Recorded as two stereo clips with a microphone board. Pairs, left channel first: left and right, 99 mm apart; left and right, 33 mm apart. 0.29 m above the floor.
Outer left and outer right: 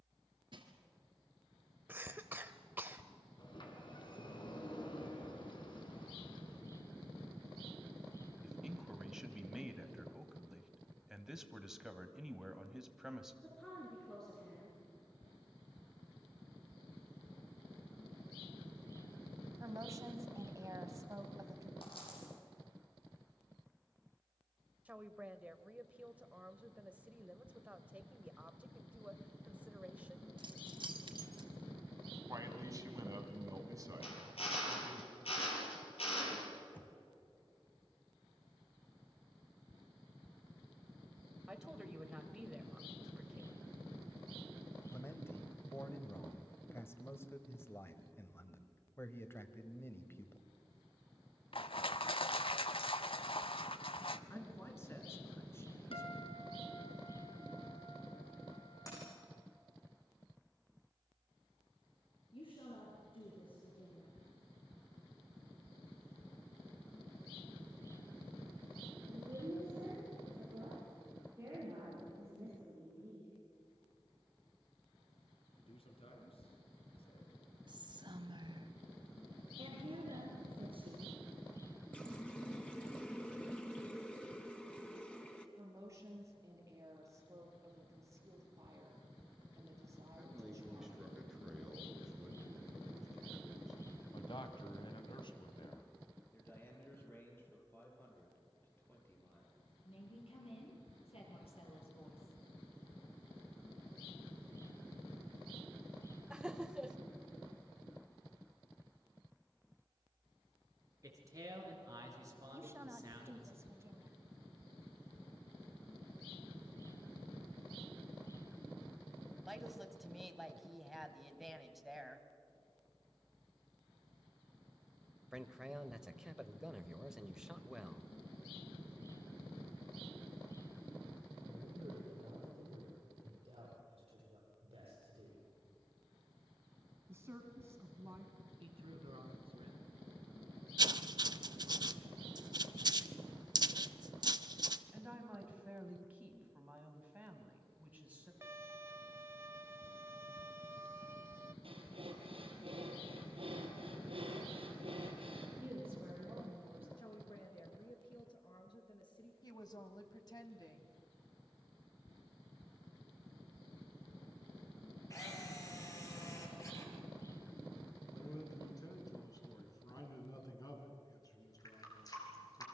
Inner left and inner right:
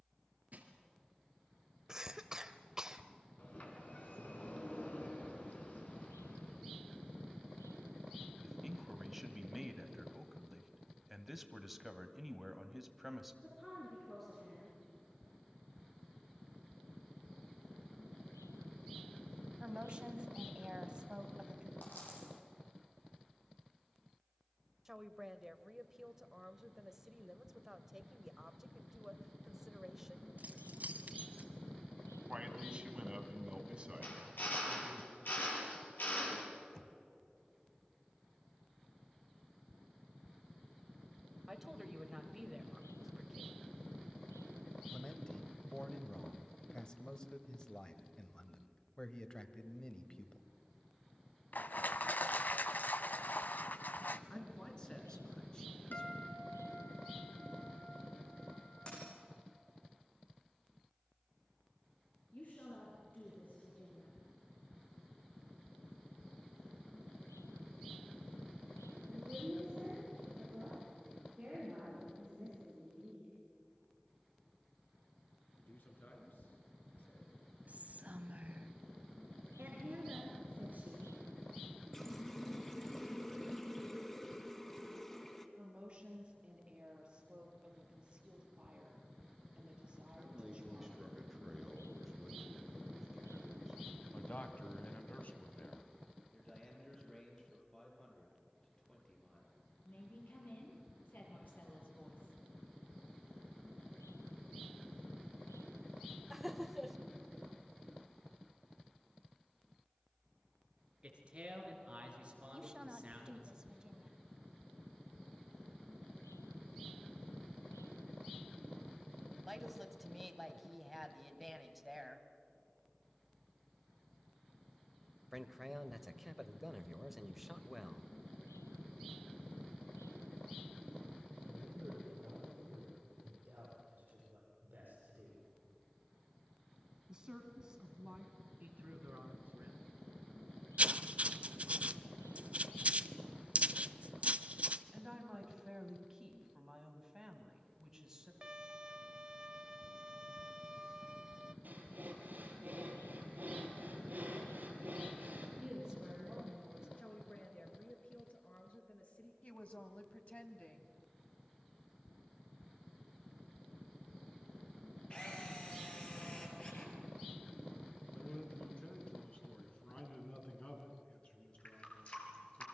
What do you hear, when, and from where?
0.5 s crushing: 55° right (ahead or behind), 3 m
1.9 s a cough: 20° right (ahead or behind), 0.9 m
3.4 s a sliding door: 50° left (ahead or behind), 3 m
8.4 s a man speaking: 5° right (ahead or behind), 1.9 m
13.4 s a woman speaking: 5° left (ahead or behind), 5 m
19.6 s a woman speaking: 30° right (ahead or behind), 2 m
21.8 s a dropped coin: 65° left (ahead or behind), 7 m
24.9 s a woman speaking: 15° right (ahead or behind), 1.0 m
30.4 s keys jangling: 60° right (ahead or behind), 1.8 m
32.3 s a man speaking: 35° right (ahead or behind), 3 m
34.0 s a drill: 75° left (ahead or behind), 6 m
36.7 s knocking: 20° left (ahead or behind), 1.9 m
41.5 s a woman speaking: 5° right (ahead or behind), 1.6 m
44.9 s a man speaking: 25° left (ahead or behind), 1.6 m
51.5 s crushing: 65° left (ahead or behind), 0.8 m
54.3 s a man speaking: 25° left (ahead or behind), 3.5 m
55.9 s a guitar: 70° left (ahead or behind), 2.5 m
58.9 s a dropped coin: 35° left (ahead or behind), 9 m
62.3 s a woman speaking: 60° left (ahead or behind), 5 m
69.0 s a woman speaking: 25° right (ahead or behind), 9.5 m
75.6 s a man speaking: 70° left (ahead or behind), 4 m
77.7 s whispering: 50° right (ahead or behind), 1.9 m
79.6 s a woman speaking: 65° right (ahead or behind), 4 m
81.9 s a running tap: 10° left (ahead or behind), 2 m
85.6 s a woman speaking: 30° right (ahead or behind), 6 m
90.2 s a man speaking: 5° right (ahead or behind), 5 m
94.1 s a man speaking: 50° left (ahead or behind), 2 m
96.3 s a man speaking: 25° left (ahead or behind), 6.5 m
99.8 s a woman speaking: 75° left (ahead or behind), 8 m
106.3 s laughter: 10° right (ahead or behind), 1.0 m
111.0 s a man speaking: 35° right (ahead or behind), 5 m
112.5 s a woman speaking: 25° right (ahead or behind), 2 m
119.4 s a woman speaking: centre (ahead or behind), 1.9 m
125.3 s a man speaking: 5° right (ahead or behind), 0.9 m
131.5 s a man speaking: 65° right (ahead or behind), 9.5 m
137.1 s a woman speaking: 25° right (ahead or behind), 2 m
138.6 s a man speaking: 65° right (ahead or behind), 3.5 m
140.8 s writing: 45° right (ahead or behind), 0.6 m
144.9 s a woman speaking: 15° right (ahead or behind), 2.5 m
148.4 s a violin: 25° right (ahead or behind), 0.6 m
151.6 s breathing: 65° right (ahead or behind), 4 m
155.6 s a woman speaking: 20° right (ahead or behind), 7.5 m
157.0 s a woman speaking: 50° left (ahead or behind), 4.5 m
159.4 s a woman speaking: 45° left (ahead or behind), 1.7 m
165.1 s a camera shutter: 30° left (ahead or behind), 4 m
168.1 s a man speaking: 40° left (ahead or behind), 4 m
171.7 s a running tap: 40° left (ahead or behind), 3.5 m